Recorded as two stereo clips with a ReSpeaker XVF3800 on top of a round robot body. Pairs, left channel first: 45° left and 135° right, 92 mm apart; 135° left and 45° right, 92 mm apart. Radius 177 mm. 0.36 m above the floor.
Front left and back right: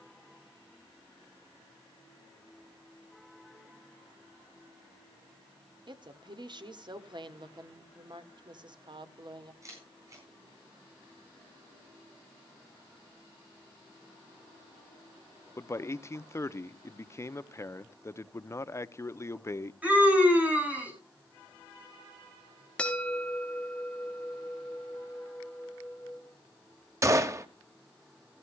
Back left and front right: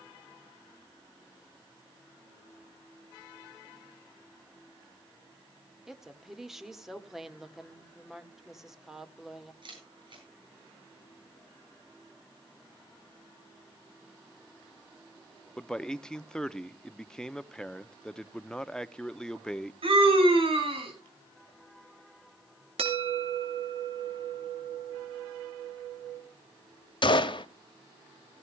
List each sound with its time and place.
5.9 s a woman speaking: 130° right, 1.8 m
9.6 s a camera shutter: 80° right, 8.5 m
15.6 s a man speaking: 60° left, 0.9 m
19.8 s a scream: 60° right, 7.5 m
22.8 s a bell: 35° right, 2.5 m
27.0 s a gunshot: 170° left, 1.2 m